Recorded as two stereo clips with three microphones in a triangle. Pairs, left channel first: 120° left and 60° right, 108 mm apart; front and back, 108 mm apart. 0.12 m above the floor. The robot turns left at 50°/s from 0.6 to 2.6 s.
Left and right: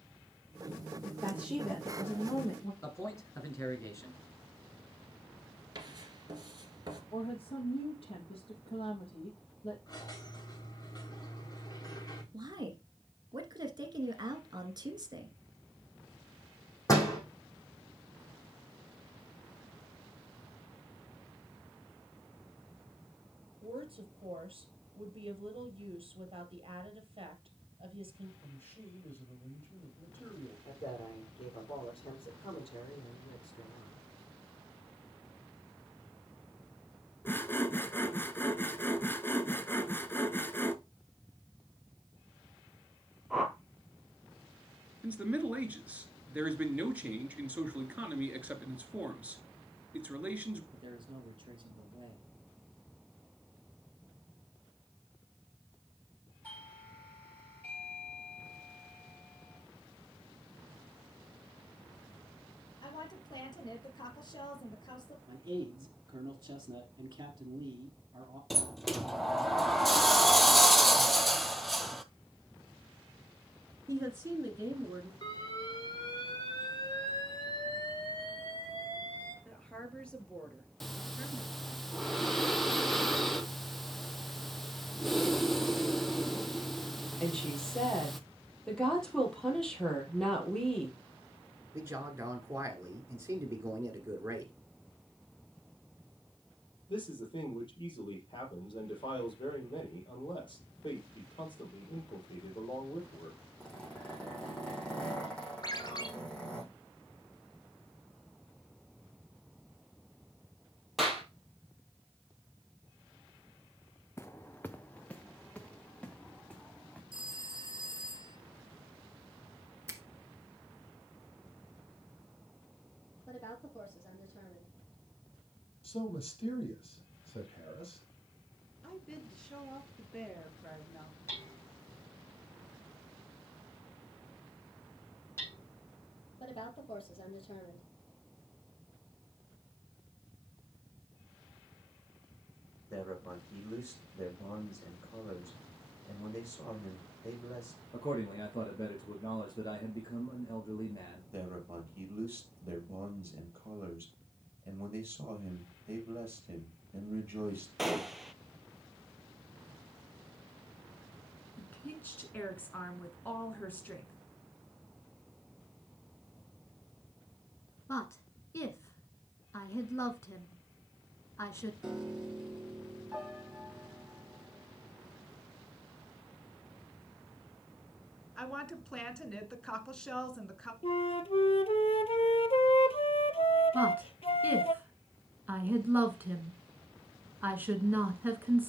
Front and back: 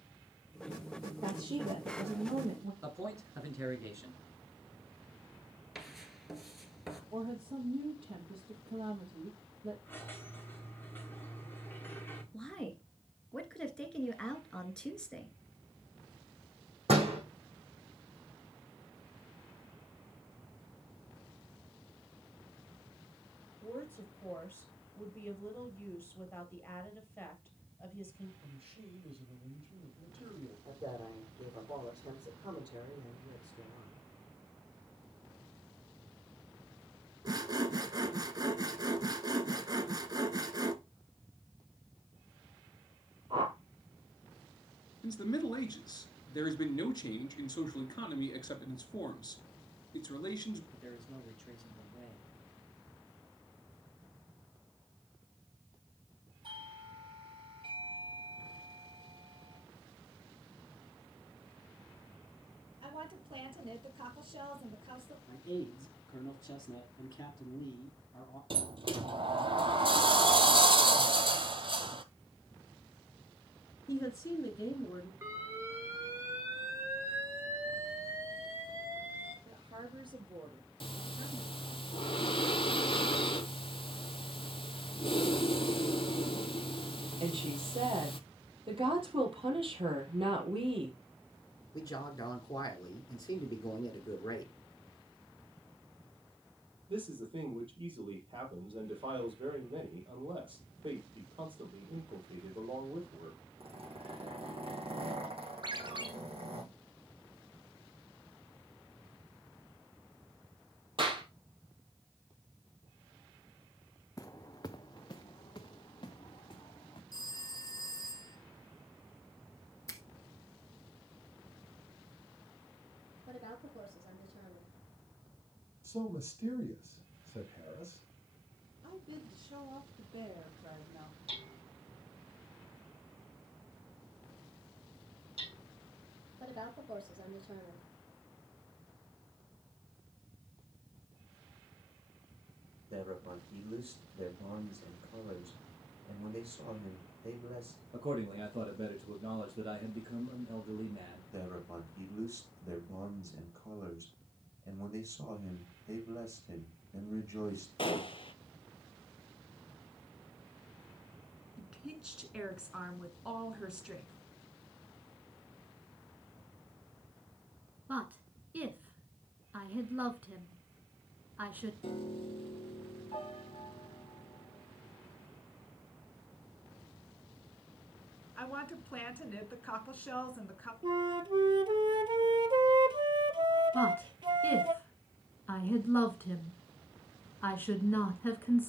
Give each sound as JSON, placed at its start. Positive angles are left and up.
{"t": 1.0, "sound": "a woman speaking", "azimuth_deg": -115, "distance_m": 3.5}
{"t": 2.8, "sound": "a man speaking", "azimuth_deg": 150, "distance_m": 1.9}
{"t": 5.8, "sound": "writing", "azimuth_deg": -90, "distance_m": 1.7}
{"t": 7.1, "sound": "a woman speaking", "azimuth_deg": 145, "distance_m": 3.5}
{"t": 9.9, "sound": "a squeak", "azimuth_deg": 70, "distance_m": 1.7}
{"t": 12.3, "sound": "a woman speaking", "azimuth_deg": -80, "distance_m": 1.5}
{"t": 16.9, "sound": "a door slam", "azimuth_deg": 175, "distance_m": 4.0}
{"t": 23.6, "sound": "a woman speaking", "azimuth_deg": -70, "distance_m": 2.0}
{"t": 28.4, "sound": "a man speaking", "azimuth_deg": -165, "distance_m": 5.0}
{"t": 30.6, "sound": "a man speaking", "azimuth_deg": 135, "distance_m": 4.0}
{"t": 37.2, "sound": "sawing", "azimuth_deg": 175, "distance_m": 0.7}
{"t": 43.3, "sound": "a whoosh", "azimuth_deg": -145, "distance_m": 1.2}
{"t": 45.0, "sound": "a man speaking", "azimuth_deg": 10, "distance_m": 1.5}
{"t": 50.7, "sound": "a man speaking", "azimuth_deg": -85, "distance_m": 3.5}
{"t": 56.4, "sound": "a doorbell", "azimuth_deg": -165, "distance_m": 4.5}
{"t": 62.8, "sound": "a woman speaking", "azimuth_deg": 160, "distance_m": 3.0}
{"t": 65.3, "sound": "a man speaking", "azimuth_deg": -40, "distance_m": 1.7}
{"t": 68.5, "sound": "a sliding door", "azimuth_deg": -150, "distance_m": 0.7}
{"t": 73.9, "sound": "a woman speaking", "azimuth_deg": -20, "distance_m": 1.6}
{"t": 75.2, "sound": "an alarm", "azimuth_deg": 125, "distance_m": 2.5}
{"t": 79.5, "sound": "a woman speaking", "azimuth_deg": -160, "distance_m": 2.0}
{"t": 80.8, "sound": "breathing", "azimuth_deg": 35, "distance_m": 0.7}
{"t": 87.2, "sound": "a woman speaking", "azimuth_deg": -155, "distance_m": 3.0}
{"t": 91.7, "sound": "a man speaking", "azimuth_deg": -10, "distance_m": 1.8}
{"t": 96.9, "sound": "a man speaking", "azimuth_deg": 155, "distance_m": 4.0}
{"t": 103.6, "sound": "a zipper", "azimuth_deg": -160, "distance_m": 4.5}
{"t": 105.6, "sound": "a ringtone", "azimuth_deg": 155, "distance_m": 1.3}
{"t": 111.0, "sound": "a clap", "azimuth_deg": -150, "distance_m": 3.0}
{"t": 114.2, "sound": "footsteps", "azimuth_deg": 55, "distance_m": 0.7}
{"t": 117.1, "sound": "a phone ringing", "azimuth_deg": -45, "distance_m": 1.2}
{"t": 119.9, "sound": "a finger snap", "azimuth_deg": -20, "distance_m": 1.0}
{"t": 123.3, "sound": "a woman speaking", "azimuth_deg": -165, "distance_m": 4.5}
{"t": 125.8, "sound": "a man speaking", "azimuth_deg": 120, "distance_m": 3.5}
{"t": 128.8, "sound": "a woman speaking", "azimuth_deg": -160, "distance_m": 2.5}
{"t": 131.3, "sound": "hammering", "azimuth_deg": -175, "distance_m": 4.5}
{"t": 136.4, "sound": "a woman speaking", "azimuth_deg": 140, "distance_m": 3.0}
{"t": 142.9, "sound": "a man speaking", "azimuth_deg": -170, "distance_m": 4.5}
{"t": 147.9, "sound": "a man speaking", "azimuth_deg": 165, "distance_m": 2.0}
{"t": 151.3, "sound": "a man speaking", "azimuth_deg": -125, "distance_m": 3.5}
{"t": 157.8, "sound": "a gunshot", "azimuth_deg": 30, "distance_m": 0.6}
{"t": 161.6, "sound": "a woman speaking", "azimuth_deg": 115, "distance_m": 1.3}
{"t": 167.9, "sound": "a woman speaking", "azimuth_deg": 130, "distance_m": 1.2}
{"t": 171.8, "sound": "a piano", "azimuth_deg": 20, "distance_m": 0.8}
{"t": 178.4, "sound": "a woman speaking", "azimuth_deg": 50, "distance_m": 1.3}
{"t": 180.8, "sound": "a flute", "azimuth_deg": 140, "distance_m": 0.5}
{"t": 183.7, "sound": "a woman speaking", "azimuth_deg": -25, "distance_m": 1.4}